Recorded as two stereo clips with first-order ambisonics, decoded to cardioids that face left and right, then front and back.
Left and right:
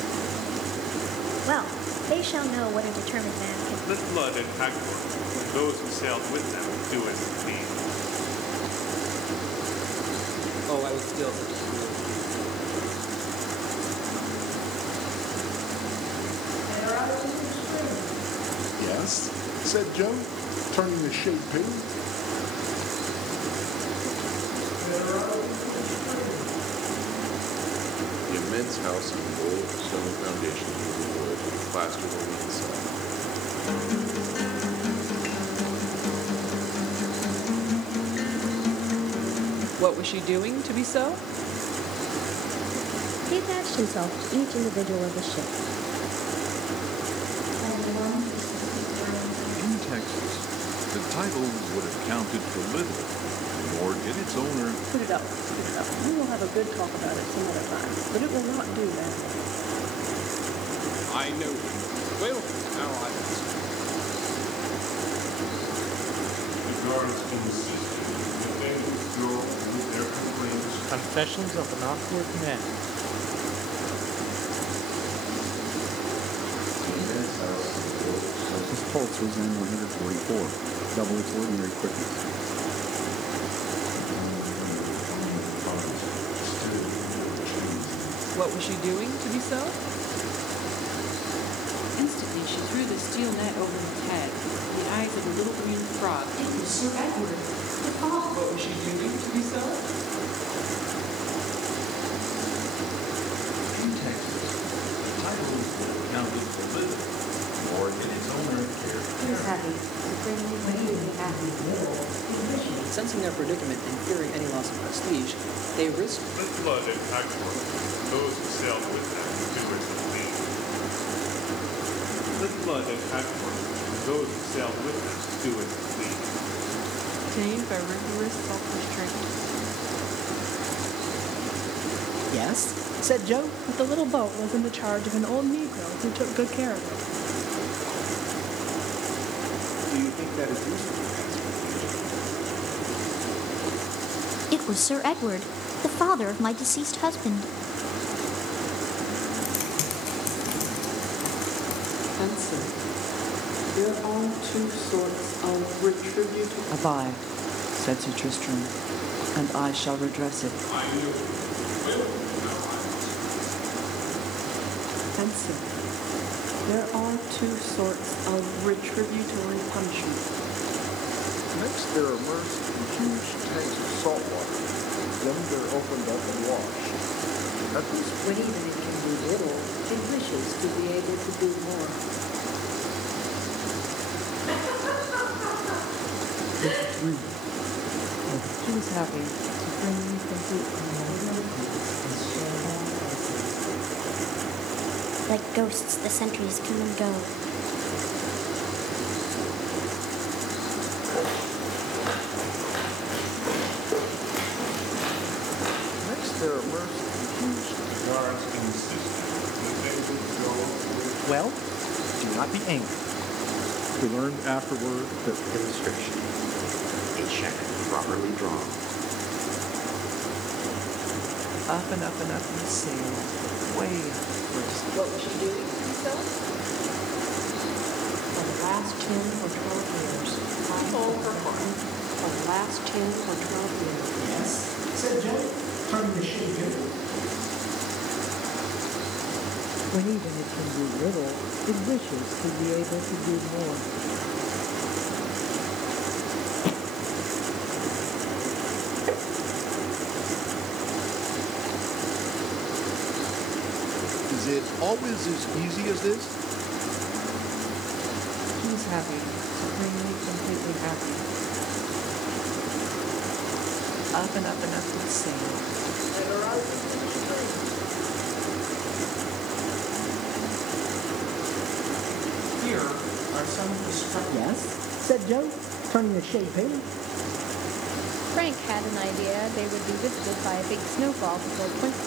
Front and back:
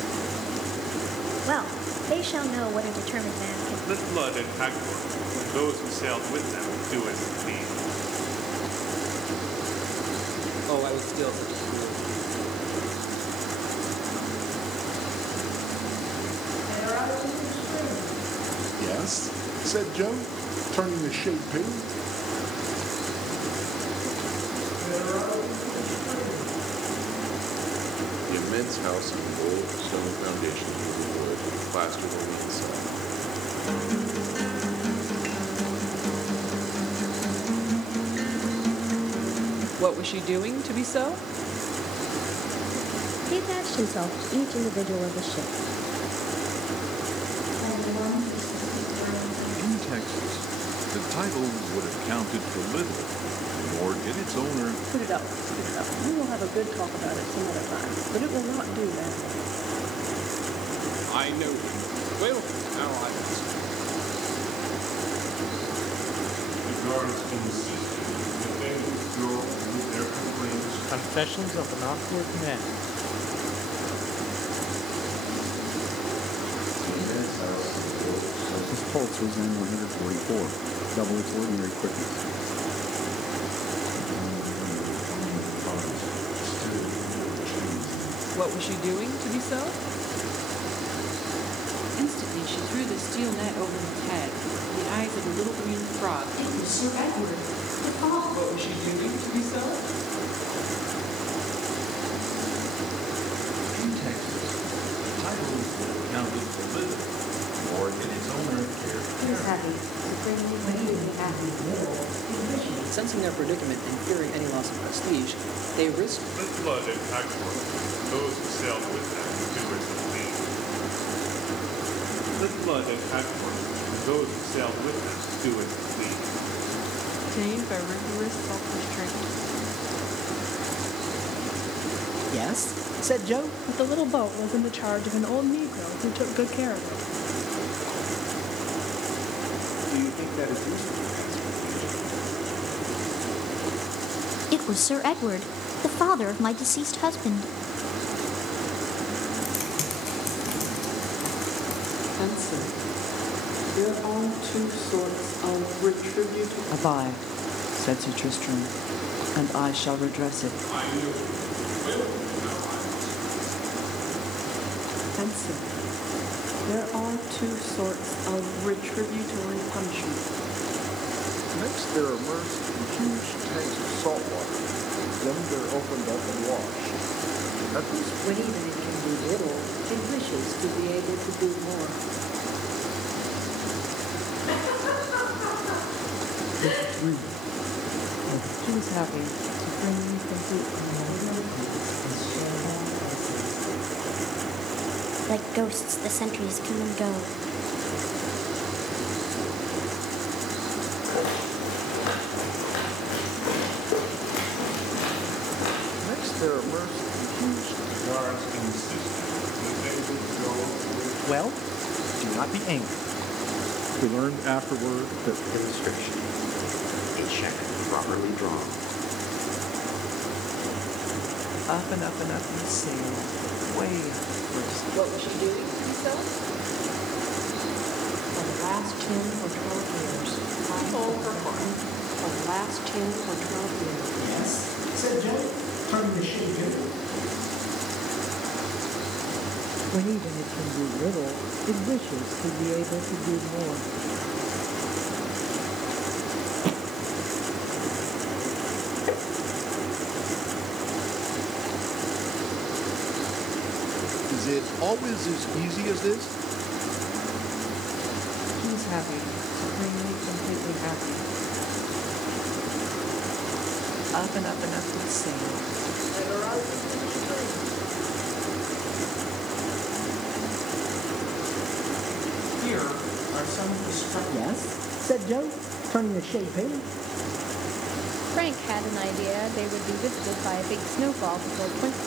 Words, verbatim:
Well, they shall know what a determined man can do. Let Blood and Hagthorn, and those who sailed with them, do as they please. Oh, I was still such a fool. Yes, said Joe, turning the shade pale. The immense house on the old stone foundations of the wood, plastered on the inside. What was she doing to be so? He attached himself to each individual of the ship. In Texas, the title would have counted for little, nor did its owner. Put it up, put it up. We will have a good talk about it some other time, but it will not do that. I know. Well, now I listen. The guards insisted that they withdraw with their complaints. Confessions of an awkward man. His pulse was in one hundred forty-four, double its ordinary quickness. What was she doing to be so? Instantly, she threw the steel net over his head. The eyes of a little green frog. It was Sir Edward. What was she doing to be so? In Texas, the title was counted for little, or did its owner care? He was happy. Sensing their predicament and fearing any loss of prestige, they risked the Blood and Hagthorn. Those who sailed with them do as they please. Let Blood and Hagthorn, and those who sailed with them do as they please. Tamed by rigorous self-restraint. Yes, said Joe, but the little boat was in the charge of an old Negro who took good care of it. Do you think that is useful? It was Sir Edward, the father of my deceased husband. Answer. There are two sorts of retributive. Abide, said Sir Tristram, and I shall redress it. I knew. Well, no, I must. Answer. There are two sorts of retributory punishment. Next there are immersed in huge tanks of salt water. Then they're opened up and washed. At least when even it can do little, it wishes to be able to do more. Three. Oh, he was happy to bring me complete. Like ghosts, the centuries come and go. There are immersed in huge guards insisted that they would go with. Well, do not be angry. We learned afterward that illustration. A check properly drawn. Up and up and up in the sail, way first. What was she doing to herself? For the last ten or twelve years. I told her heart. For the last ten or twelve years. Yes, said Joe. Turning the shade over. When even it can do little, it wishes to be able to do more. Is it always as easy as this? He's happy, supremely, completely happy. Up and up and up the sail. Here are some of the structures. Yes, said Joe, turning the shade pale. Frank had an idea they would be visited by a big snowfall before twenty.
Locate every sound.
1.5 s a woman speaking: 120° right, 1.6 m
3.9 s a man speaking: 120° left, 2 m
10.7 s a man speaking: 155° right, 1.7 m
16.7 s a woman speaking: 65° left, 9 m
18.8 s a man speaking: 105° left, 1.2 m
24.8 s a woman speaking: 110° left, 9.5 m
28.3 s a man speaking: 150° right, 2.0 m
33.7 s a guitar: 100° left, 0.9 m
39.8 s a woman speaking: 115° right, 1.0 m
43.3 s a woman speaking: 95° right, 0.7 m
47.6 s a woman speaking: 30° right, 9 m
49.6 s a man speaking: 135° right, 0.5 m
54.9 s a woman speaking: 120° right, 1.4 m
61.1 s a man speaking: 170° left, 1.1 m
66.7 s a man speaking: 90° left, 8 m
70.9 s a man speaking: 50° right, 0.8 m
76.8 s a man speaking: 45° right, 6 m
78.7 s a man speaking: 35° right, 0.7 m
84.0 s a man speaking: 70° left, 6 m
88.3 s a woman speaking: 60° right, 0.6 m
92.0 s a woman speaking: 110° left, 1.9 m
96.4 s a woman speaking: 15° right, 9 m
98.3 s a woman speaking: 40° right, 7 m
103.7 s a man speaking: 110° left, 5 m
109.2 s a woman speaking: 10° right, 1.6 m
110.6 s a man speaking: 105° left, 7 m
112.9 s a man speaking: 150° right, 1.8 m
116.3 s a man speaking: 100° left, 3 m
122.4 s a man speaking: 160° left, 1.8 m
127.3 s a woman speaking: 55° right, 1.3 m
132.3 s a man speaking: 100° right, 0.9 m
133.7 s a woman speaking: 35° right, 1.0 m
139.9 s a man speaking: 35° right, 2 m
144.5 s a woman speaking: 30° left, 0.6 m
149.4 s typing on a keyboard: 60° left, 3 m
152.2 s a woman speaking: 50° left, 2.5 m
156.7 s a woman speaking: 15° right, 0.9 m
160.6 s a man speaking: 95° left, 8.5 m
165.2 s a woman speaking: 85° right, 1.7 m
171.6 s a man speaking: 110° left, 1.2 m
178.2 s a man speaking: 120° left, 2 m
184.5 s a giggle: 5° left, 8.5 m
186.6 s a man speaking: 20° right, 1.6 m
188.6 s a woman speaking: 35° left, 0.7 m
190.8 s a woman speaking: 15° left, 4 m
195.3 s a woman speaking: 115° right, 1.3 m
201.1 s a rattle: 5° left, 8 m
206.0 s a man speaking: 175° left, 1.3 m
207.9 s a man speaking: 95° right, 6 m
211.3 s a man speaking: 55° left, 0.7 m
214.0 s a man speaking: straight behind, 0.5 m
215.5 s a man speaking: 30° right, 2.5 m
221.7 s a woman speaking: 25° right, 0.9 m
224.9 s a woman speaking: 175° right, 3 m
228.4 s a woman speaking: 110° right, 3 m
230.8 s a woman speaking: 70° left, 3 m
232.2 s a woman speaking: 95° right, 1.7 m
234.2 s a man speaking: 25° right, 7 m
239.9 s a man speaking: 120° left, 0.9 m
246.5 s a thud: 130° left, 1.1 m
249.1 s tapping: 35° right, 1.2 m
254.3 s a man speaking: 130° right, 0.7 m
258.6 s a woman speaking: 55° right, 1.3 m
264.1 s a woman speaking: 120° right, 1.3 m
266.1 s a woman speaking: 75° left, 2.5 m
272.6 s a woman speaking: 50° right, 5 m
274.3 s a man speaking: 100° right, 0.9 m
278.4 s a woman speaking: 130° right, 0.8 m